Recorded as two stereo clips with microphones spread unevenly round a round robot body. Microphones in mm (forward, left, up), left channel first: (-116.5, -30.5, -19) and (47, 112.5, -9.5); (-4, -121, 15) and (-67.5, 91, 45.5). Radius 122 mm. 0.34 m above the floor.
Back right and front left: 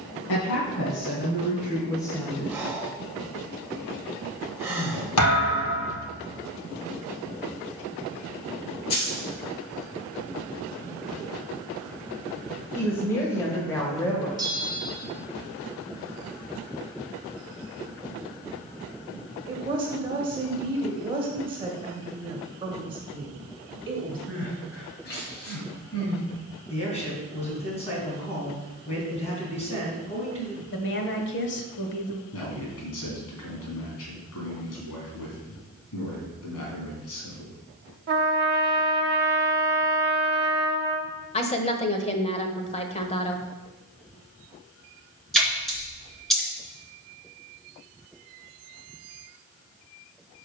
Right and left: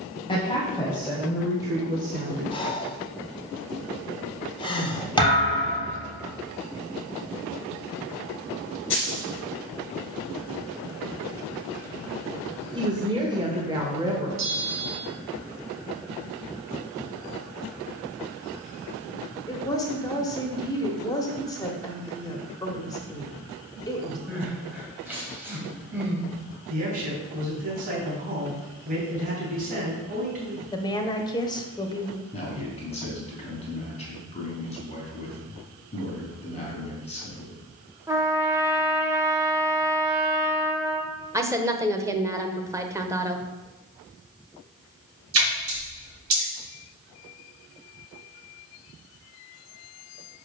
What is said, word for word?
At half past seven, the retreat was sounded. He was near the Underground Railroad. It wasn't Dulce Beat, it wasn't seven P M early speed. It was the airship was a thin sight of home when it had to be sent owing to the... The man I kiss will be... Now he had consented to come to Match, bringing his wife with him, in order the matter might be settled. I said nothing of him, madam, replied Count Otto.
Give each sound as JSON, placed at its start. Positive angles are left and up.
{"t": 0.3, "sound": "a woman speaking", "azimuth_deg": -140, "distance_m": 2.0}
{"t": 2.5, "sound": "breathing", "azimuth_deg": -40, "distance_m": 0.9}
{"t": 5.2, "sound": "a thud", "azimuth_deg": -145, "distance_m": 3.5}
{"t": 8.9, "sound": "a dropped coin", "azimuth_deg": -105, "distance_m": 2.0}
{"t": 12.8, "sound": "a woman speaking", "azimuth_deg": 165, "distance_m": 1.5}
{"t": 14.4, "sound": "a bell", "azimuth_deg": 110, "distance_m": 2.5}
{"t": 19.5, "sound": "a woman speaking", "azimuth_deg": -20, "distance_m": 1.3}
{"t": 24.3, "sound": "crying", "azimuth_deg": -170, "distance_m": 2.5}
{"t": 26.7, "sound": "a man speaking", "azimuth_deg": 160, "distance_m": 3.5}
{"t": 30.7, "sound": "a woman speaking", "azimuth_deg": -135, "distance_m": 1.2}
{"t": 32.3, "sound": "a man speaking", "azimuth_deg": -130, "distance_m": 3.0}
{"t": 38.1, "sound": "a trumpet", "azimuth_deg": 25, "distance_m": 1.0}
{"t": 41.3, "sound": "a woman speaking", "azimuth_deg": -175, "distance_m": 1.0}
{"t": 45.3, "sound": "a splash", "azimuth_deg": 130, "distance_m": 3.0}